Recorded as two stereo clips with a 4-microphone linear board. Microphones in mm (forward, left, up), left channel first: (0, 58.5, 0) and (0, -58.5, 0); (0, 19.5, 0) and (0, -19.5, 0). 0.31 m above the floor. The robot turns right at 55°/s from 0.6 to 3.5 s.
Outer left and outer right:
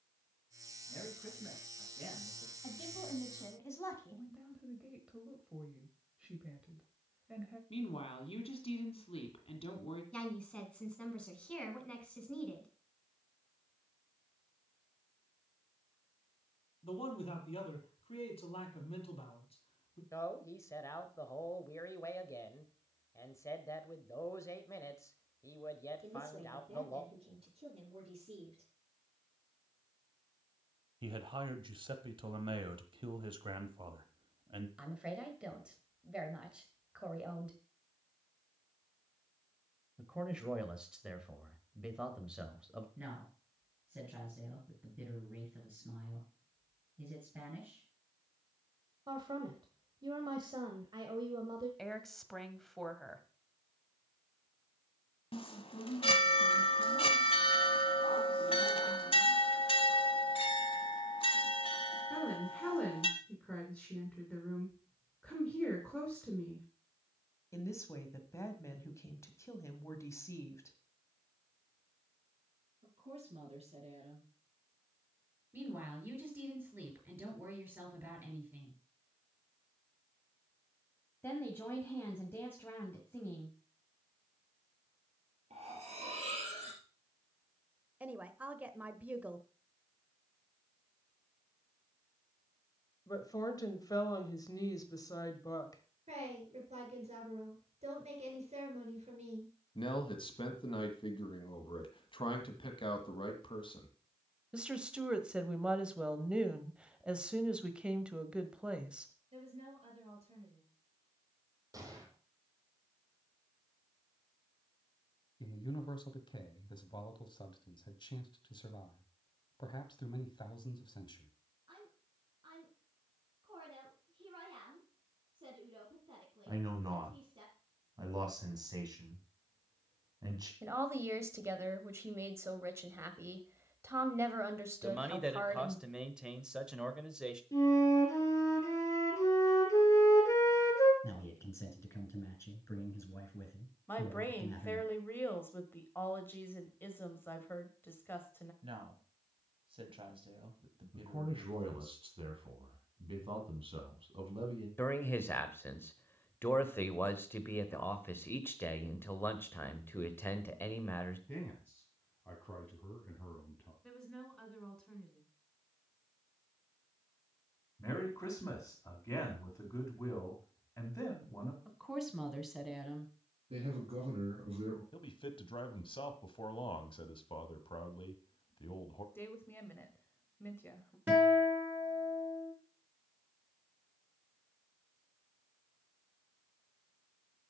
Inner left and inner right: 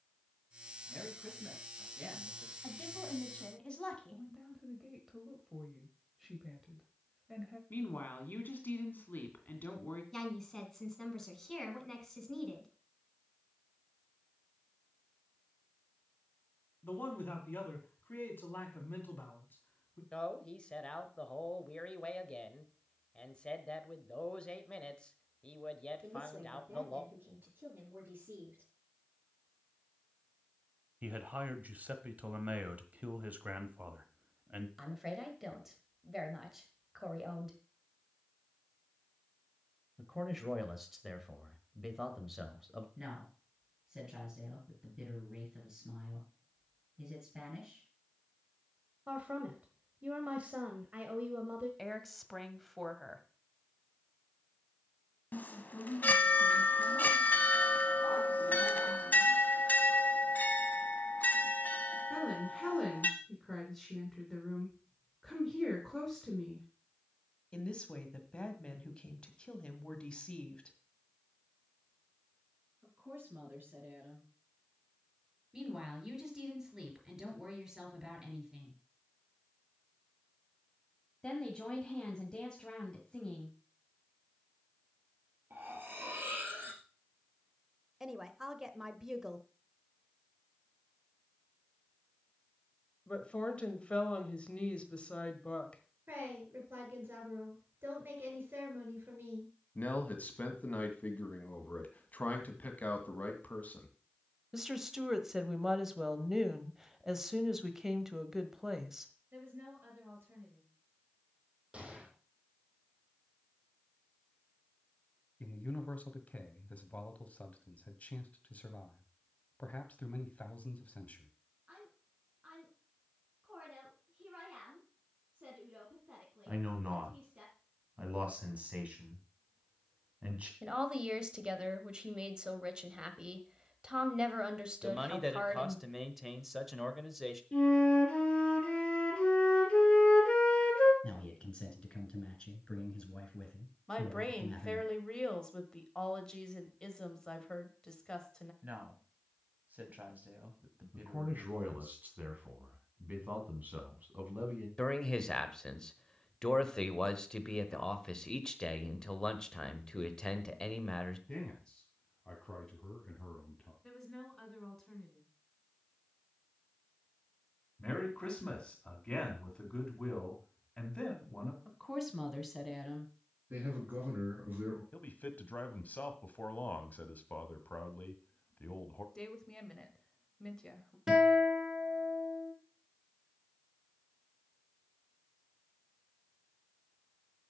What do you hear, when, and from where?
0.9 s a man speaking: 145° left, 6 m; by 2.5 s 125° right, 6 m
2.6 s a woman speaking: 105° left, 2 m; by 4.2 s 150° left, 2 m
4.1 s a woman speaking: 10° right (ahead or behind), 1.6 m
7.7 s a woman speaking: 60° left (ahead or behind), 2.5 m
10.1 s a woman speaking: 10° left (ahead or behind), 3 m
16.8 s a man speaking: 60° left (ahead or behind), 3 m
20.1 s a man speaking: 30° left (ahead or behind), 1.1 m
26.0 s a woman speaking: 60° right (ahead or behind), 6 m
31.0 s a man speaking: 45° right (ahead or behind), 1.2 m
34.8 s a woman speaking: 10° right (ahead or behind), 1.8 m
40.0 s a man speaking: 5° right (ahead or behind), 1.8 m
43.0 s a man speaking: 15° right (ahead or behind), 5 m
49.1 s a woman speaking: 40° right (ahead or behind), 1.2 m
51.8 s a woman speaking: centre (ahead or behind), 1.3 m
55.3 s a chime: 55° left (ahead or behind), 1.1 m
62.1 s a woman speaking: centre (ahead or behind), 3.5 m
67.5 s a woman speaking: 25° left (ahead or behind), 1.9 m
72.8 s a woman speaking: 70° right (ahead or behind), 5.5 m
75.5 s a woman speaking: 20° right (ahead or behind), 5 m
81.2 s a woman speaking: 20° left (ahead or behind), 1.7 m
85.5 s cutlery clinking: 75° right (ahead or behind), 4 m
88.0 s a woman speaking: 15° right (ahead or behind), 0.9 m
93.1 s a woman speaking: 35° left (ahead or behind), 1.5 m
96.1 s a woman speaking: 75° right (ahead or behind), 5 m
99.8 s a man speaking: 50° left (ahead or behind), 2.0 m
104.5 s a woman speaking: 10° right (ahead or behind), 1.3 m
109.3 s a woman speaking: 70° right (ahead or behind), 6.5 m
111.7 s a gunshot: 30° right (ahead or behind), 2 m
115.4 s a man speaking: 45° left (ahead or behind), 1.6 m
121.7 s a woman speaking: 45° right (ahead or behind), 3 m
126.5 s a man speaking: 35° right (ahead or behind), 3 m
130.6 s a woman speaking: 25° right (ahead or behind), 1.3 m
134.8 s a man speaking: 5° right (ahead or behind), 1.1 m
137.5 s a flute: 30° left (ahead or behind), 3 m
141.0 s a man speaking: 25° left (ahead or behind), 3.5 m
143.9 s a woman speaking: 20° left (ahead or behind), 1.8 m
148.6 s a man speaking: 50° right (ahead or behind), 2.5 m
150.9 s a man speaking: 55° right (ahead or behind), 2.5 m
154.8 s a man speaking: 20° left (ahead or behind), 1.0 m
161.3 s a man speaking: 15° left (ahead or behind), 1.9 m
163.8 s a woman speaking: 5° left (ahead or behind), 3.5 m
167.8 s a man speaking: 20° left (ahead or behind), 2.5 m
171.7 s a woman speaking: 5° right (ahead or behind), 2 m
173.5 s a man speaking: 60° right (ahead or behind), 4 m
174.9 s a man speaking: 50° left (ahead or behind), 1.4 m
179.2 s a woman speaking: 20° left (ahead or behind), 1.6 m
181.1 s a guitar: 20° right (ahead or behind), 4.5 m